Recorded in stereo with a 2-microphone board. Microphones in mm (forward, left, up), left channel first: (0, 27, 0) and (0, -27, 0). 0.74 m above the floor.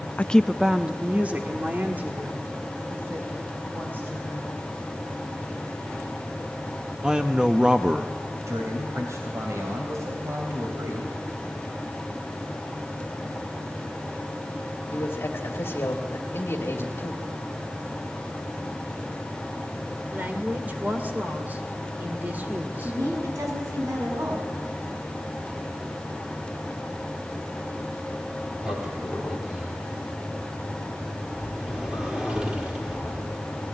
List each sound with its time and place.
0.2 s a woman speaking: 25° left (ahead or behind), 0.5 m; by 4.5 s 40° right (ahead or behind), 4.5 m
7.0 s a man speaking: 15° right (ahead or behind), 0.8 m
8.5 s a man speaking: 75° right (ahead or behind), 3.5 m
14.9 s a man speaking: 55° left (ahead or behind), 2 m
20.1 s a woman speaking: 35° right (ahead or behind), 2.5 m
22.8 s a woman speaking: 85° right, 7.5 m
28.6 s a sliding door: 20° right (ahead or behind), 4.5 m